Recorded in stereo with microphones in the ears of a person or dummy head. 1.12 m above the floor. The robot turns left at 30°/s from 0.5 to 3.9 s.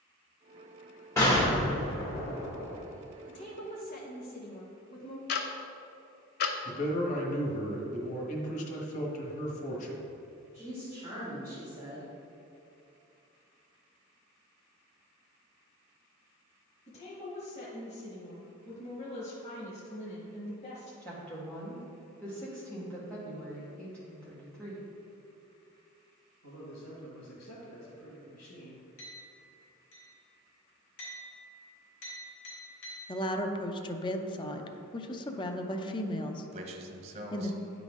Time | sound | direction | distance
1.2 | an explosion | 165° left | 1.6 m
3.3 | a woman speaking | 25° left (ahead or behind) | 1.0 m
5.3 | ticking | 50° left (ahead or behind) | 0.5 m
6.7 | a man speaking | 40° left (ahead or behind) | 1.2 m
10.5 | a woman speaking | 15° right (ahead or behind) | 2.5 m
16.9 | a woman speaking | 35° left (ahead or behind) | 1.2 m
21.0 | a woman speaking | 5° left (ahead or behind) | 1.6 m
26.4 | a man speaking | 70° left (ahead or behind) | 1.3 m
29.0 | a clink | 55° left (ahead or behind) | 1.8 m
33.1 | a woman speaking | 25° left (ahead or behind) | 0.5 m
36.5 | a man speaking | 40° right (ahead or behind) | 1.0 m